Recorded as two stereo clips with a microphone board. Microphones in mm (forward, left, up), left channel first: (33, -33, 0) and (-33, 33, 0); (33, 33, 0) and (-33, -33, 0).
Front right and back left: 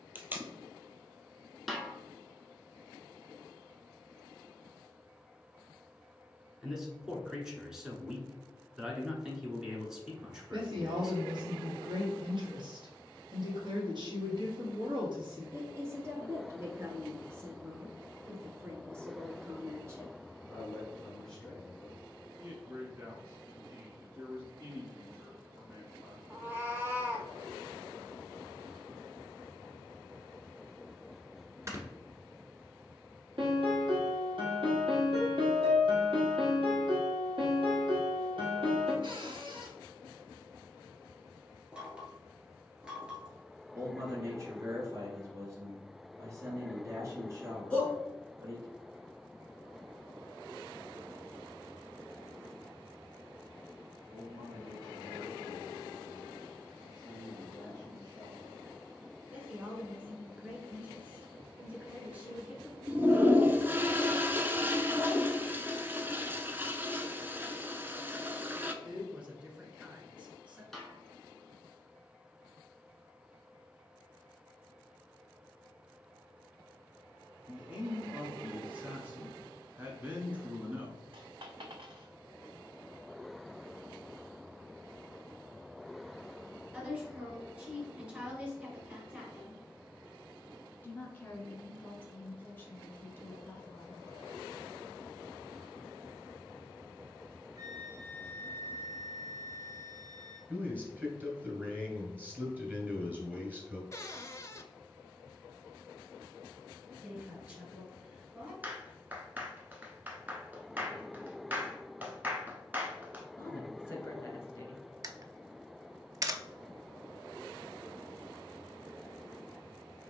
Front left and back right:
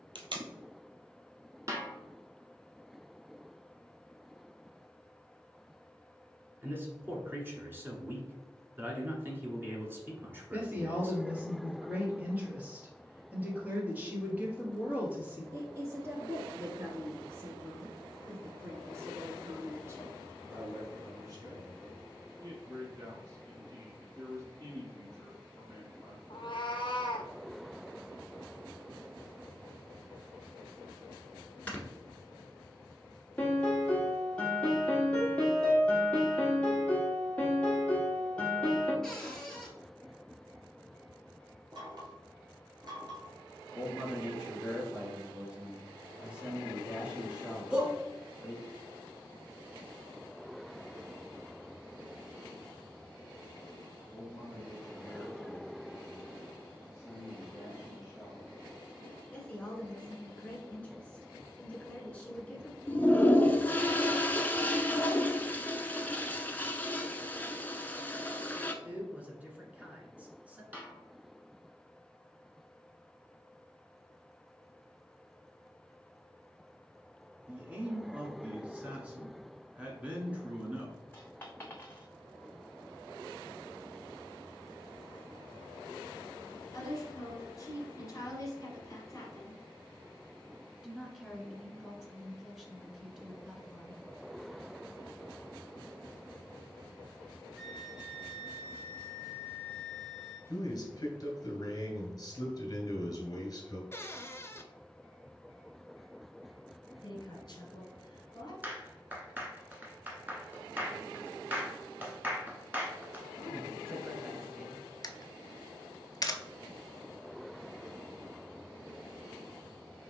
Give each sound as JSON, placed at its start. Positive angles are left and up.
{"t": 0.1, "sound": "tape being pulled", "azimuth_deg": -155, "distance_m": 0.7}
{"t": 1.7, "sound": "a snare drum", "azimuth_deg": -135, "distance_m": 1.0}
{"t": 6.6, "sound": "a man speaking", "azimuth_deg": -150, "distance_m": 1.2}
{"t": 10.5, "sound": "a woman speaking", "azimuth_deg": 155, "distance_m": 2.0}
{"t": 15.5, "sound": "a woman speaking", "azimuth_deg": 180, "distance_m": 1.5}
{"t": 20.5, "sound": "a man speaking", "azimuth_deg": -120, "distance_m": 1.4}
{"t": 22.4, "sound": "a man speaking", "azimuth_deg": -175, "distance_m": 2.0}
{"t": 26.3, "sound": "a cat meowing", "azimuth_deg": 70, "distance_m": 0.8}
{"t": 31.7, "sound": "snoring", "azimuth_deg": 105, "distance_m": 1.1}
{"t": 33.4, "sound": "a piano", "azimuth_deg": 120, "distance_m": 1.4}
{"t": 39.0, "sound": "a cupboard door", "azimuth_deg": 130, "distance_m": 1.3}
{"t": 41.7, "sound": "knocking", "azimuth_deg": -150, "distance_m": 1.4}
{"t": 43.7, "sound": "a man speaking", "azimuth_deg": 155, "distance_m": 1.9}
{"t": 47.7, "sound": "a shout", "azimuth_deg": -90, "distance_m": 1.4}
{"t": 54.1, "sound": "a man speaking", "azimuth_deg": 145, "distance_m": 1.6}
{"t": 59.3, "sound": "a woman speaking", "azimuth_deg": 95, "distance_m": 1.1}
{"t": 62.9, "sound": "a toilet flushing", "azimuth_deg": 95, "distance_m": 0.5}
{"t": 68.8, "sound": "a man speaking", "azimuth_deg": -175, "distance_m": 1.2}
{"t": 70.7, "sound": "a snare drum", "azimuth_deg": -120, "distance_m": 1.4}
{"t": 77.5, "sound": "a man speaking", "azimuth_deg": 175, "distance_m": 1.1}
{"t": 81.1, "sound": "a dropped coin", "azimuth_deg": 110, "distance_m": 0.9}
{"t": 86.7, "sound": "a woman speaking", "azimuth_deg": 65, "distance_m": 1.7}
{"t": 90.8, "sound": "a woman speaking", "azimuth_deg": -55, "distance_m": 1.2}
{"t": 97.6, "sound": "a flute", "azimuth_deg": 130, "distance_m": 1.7}
{"t": 100.5, "sound": "a man speaking", "azimuth_deg": 70, "distance_m": 1.6}
{"t": 103.9, "sound": "a cupboard door", "azimuth_deg": -5, "distance_m": 0.5}
{"t": 107.0, "sound": "a woman speaking", "azimuth_deg": 65, "distance_m": 1.6}
{"t": 108.6, "sound": "a clap", "azimuth_deg": 180, "distance_m": 1.0}
{"t": 113.4, "sound": "a woman speaking", "azimuth_deg": -90, "distance_m": 1.4}
{"t": 115.0, "sound": "a camera shutter", "azimuth_deg": 90, "distance_m": 0.5}